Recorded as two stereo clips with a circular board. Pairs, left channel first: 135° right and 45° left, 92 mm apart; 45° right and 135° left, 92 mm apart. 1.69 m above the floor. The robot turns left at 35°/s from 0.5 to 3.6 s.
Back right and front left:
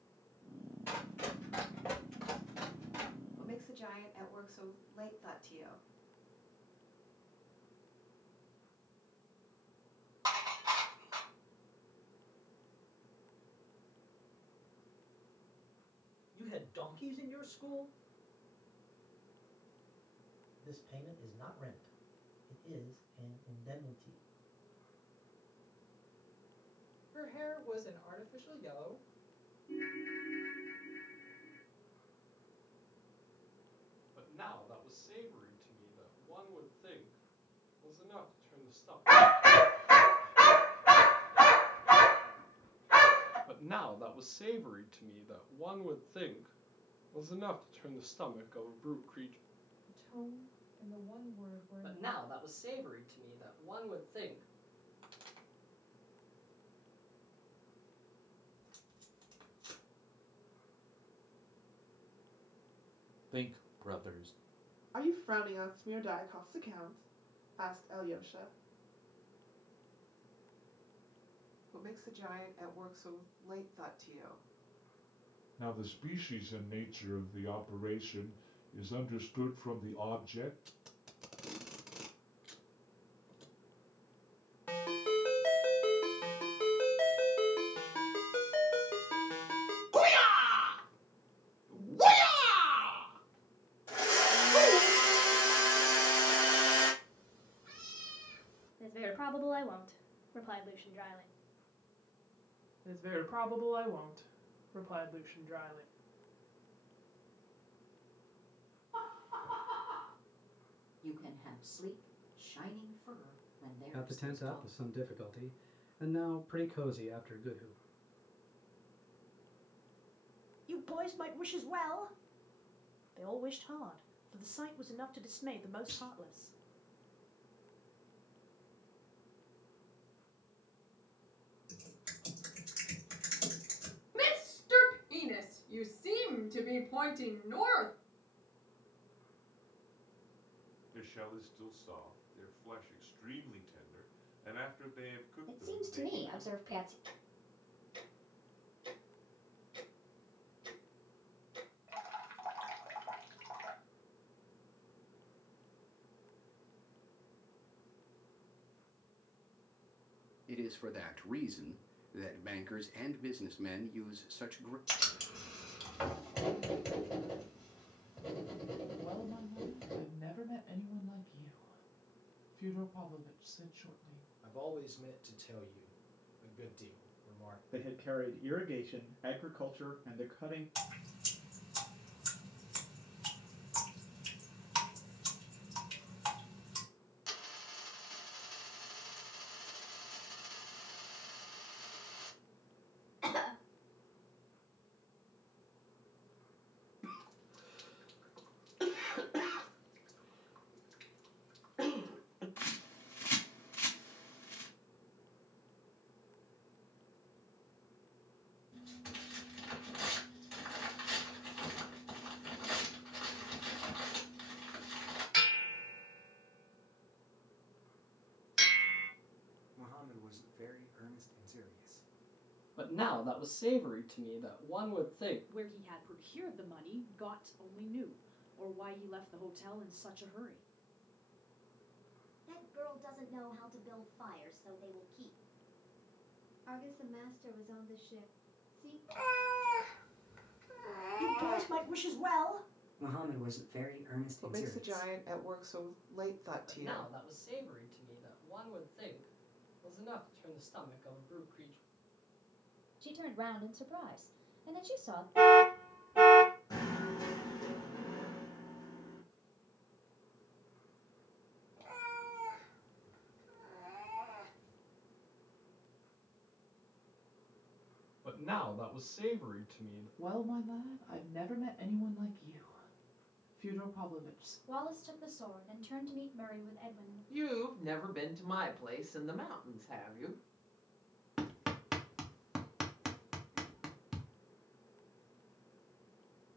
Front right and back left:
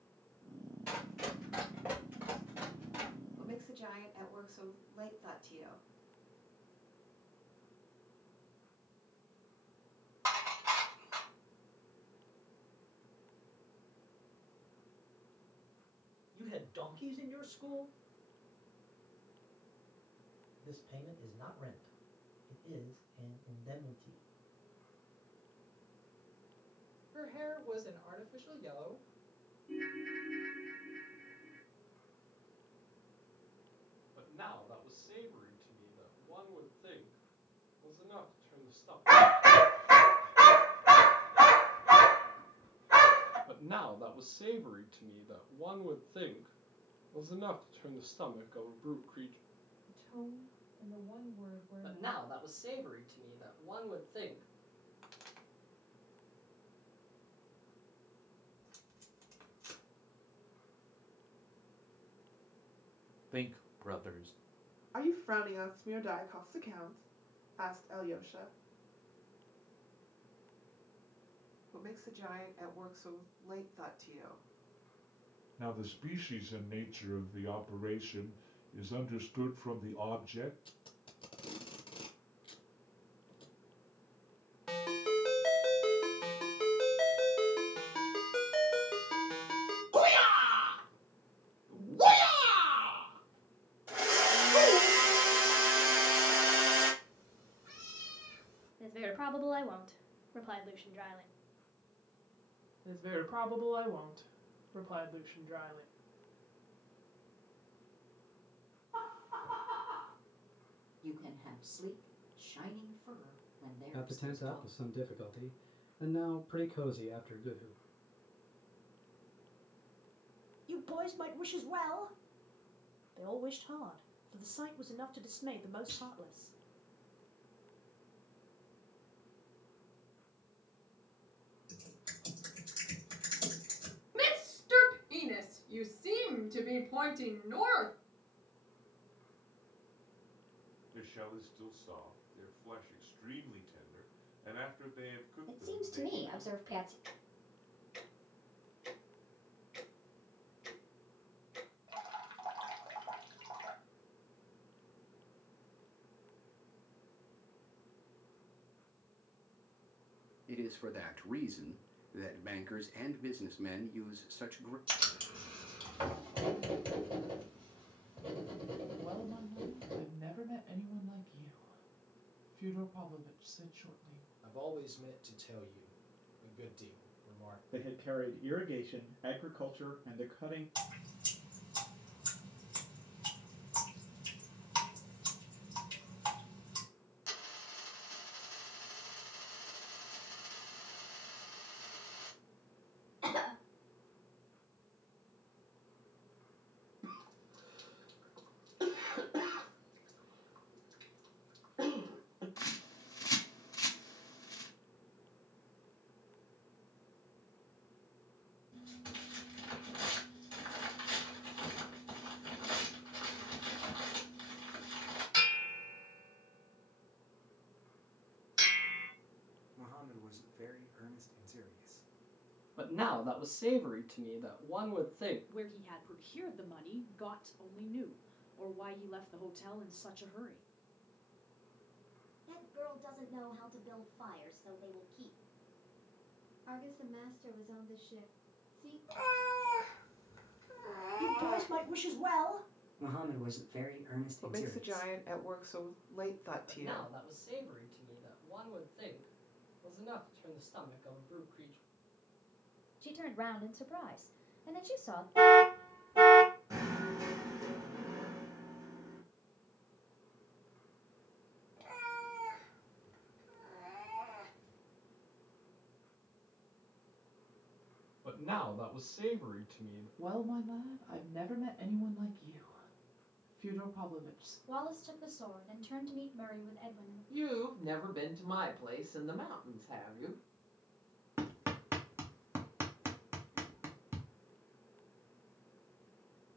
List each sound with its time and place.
0.9 s running footsteps: 105° right, 1.8 m; by 3.1 s 80° left, 1.9 m
3.4 s a woman speaking: 155° left, 1.5 m; by 5.8 s 145° left, 1.5 m
10.2 s dishes clattering: 80° left, 1.4 m
16.4 s a man speaking: 175° left, 1.1 m
20.6 s a man speaking: 130° left, 1.6 m
27.1 s a woman speaking: 170° left, 1.2 m
29.7 s a ringtone: 135° right, 0.6 m
34.1 s a man speaking: 125° left, 1.6 m
39.1 s a dog barking: 170° left, 1.5 m
43.5 s a man speaking: 125° left, 0.6 m
49.9 s a woman speaking: 125° left, 1.7 m
51.8 s a man speaking: 100° left, 1.3 m
55.0 s a pop: 45° left, 0.8 m
58.6 s tape being pulled: 80° left, 1.1 m
63.3 s a man speaking: 65° left, 0.5 m
64.9 s a woman speaking: 75° left, 1.0 m
71.7 s a woman speaking: 85° left, 0.9 m
75.6 s a man speaking: 165° right, 1.1 m
80.7 s tape being pulled: 40° right, 0.5 m
84.7 s a ringtone: 120° right, 0.7 m
89.9 s a shout: 130° left, 0.9 m
93.9 s a blender: 175° right, 1.5 m
97.0 s a cat meowing: 90° left, 2 m
98.8 s a woman speaking: 155° right, 0.6 m
102.8 s a woman speaking: 100° left, 0.7 m
108.9 s laughter: 75° left, 1.2 m
111.0 s a woman speaking: 150° left, 1.2 m
113.9 s a man speaking: 35° right, 0.6 m
120.7 s a woman speaking: 120° left, 0.7 m
125.9 s a clunk: 140° left, 1.2 m
131.7 s typing on a keyboard: 125° left, 1.7 m
134.2 s a shout: straight behind, 1.0 m
140.9 s a man speaking: 135° left, 1.4 m
145.5 s a woman speaking: 90° left, 0.7 m
147.0 s ticking: 50° left, 0.7 m
151.9 s dripping: 105° left, 0.7 m
160.5 s a man speaking: 105° left, 0.5 m
164.9 s writing: 130° left, 1.7 m
169.0 s a woman speaking: straight behind, 1.3 m
174.4 s a man speaking: 155° left, 1.2 m
177.7 s a man speaking: 110° left, 0.6 m
180.8 s dripping: 130° left, 2 m
187.3 s a dropped coin: 55° right, 1.2 m
193.2 s a cough: 130° left, 1.4 m
197.0 s a cough: 130° left, 0.7 m
202.6 s a bird: 80° right, 0.5 m
208.7 s tearing paper: 130° left, 1.9 m
215.3 s a bell: 130° left, 2 m
219.8 s a man speaking: 80° left, 0.9 m
222.8 s a man speaking: 155° right, 1.0 m
225.5 s a woman speaking: 5° left, 0.5 m
232.5 s a woman speaking: 125° left, 1.4 m
236.7 s a woman speaking: 115° left, 1.2 m
239.1 s a cat meowing: 65° right, 1.0 m
241.2 s a woman speaking: 135° left, 1.7 m
243.0 s a man speaking: 100° left, 1.2 m
244.4 s a woman speaking: 15° left, 0.6 m
246.7 s a man speaking: 135° left, 1.7 m
253.0 s a woman speaking: 25° left, 0.6 m
255.3 s an alarm: 115° left, 1.8 m
256.7 s knocking: 175° right, 0.8 m
261.8 s a cat meowing: 65° left, 1.6 m
268.2 s a man speaking: 130° left, 1.5 m
270.2 s a woman speaking: 165° left, 0.8 m
274.7 s a woman speaking: 115° left, 1.4 m
277.3 s a woman speaking: 130° left, 1.0 m
281.4 s hammering: 125° left, 0.6 m